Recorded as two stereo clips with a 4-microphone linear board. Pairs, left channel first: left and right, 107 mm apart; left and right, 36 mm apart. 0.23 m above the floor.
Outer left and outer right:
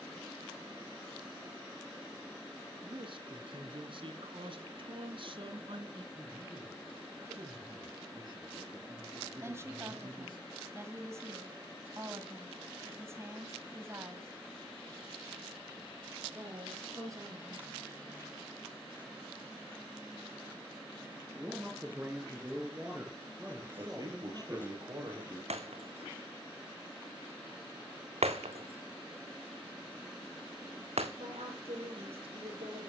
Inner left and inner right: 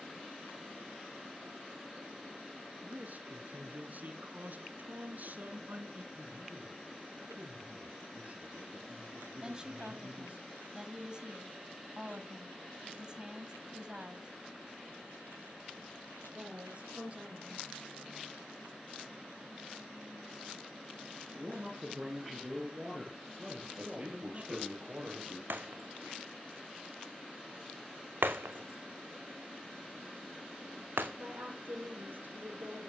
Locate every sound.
2.8 s a man speaking: 55° right (ahead or behind), 2.5 m
6.1 s a man speaking: 35° right (ahead or behind), 4 m
9.4 s a woman speaking: 25° right (ahead or behind), 1.7 m
16.4 s a woman speaking: 35° right (ahead or behind), 5 m
21.4 s a man speaking: 15° right (ahead or behind), 2.5 m
23.8 s a man speaking: 40° right (ahead or behind), 5.5 m
25.5 s breaking glass: 85° right, 2 m
31.2 s a woman speaking: 70° right (ahead or behind), 8 m